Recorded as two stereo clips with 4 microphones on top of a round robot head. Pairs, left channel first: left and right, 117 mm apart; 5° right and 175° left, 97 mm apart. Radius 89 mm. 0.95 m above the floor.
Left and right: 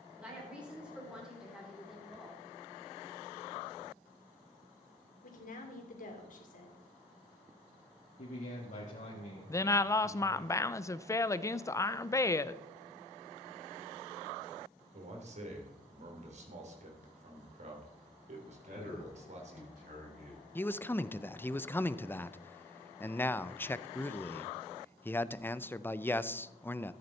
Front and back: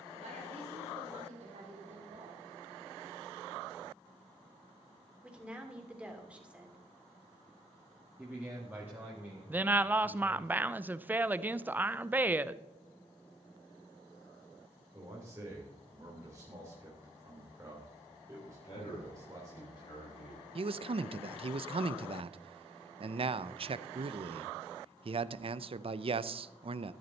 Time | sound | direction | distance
0.2 | a woman speaking | 170° right | 4 m
5.2 | a woman speaking | 95° left | 3 m
8.2 | a man speaking | 105° left | 2.5 m
9.5 | a woman speaking | 120° left | 0.6 m
14.9 | a man speaking | 115° right | 3.5 m
18.6 | a man speaking | 65° right | 6 m
20.6 | a man speaking | 160° left | 0.6 m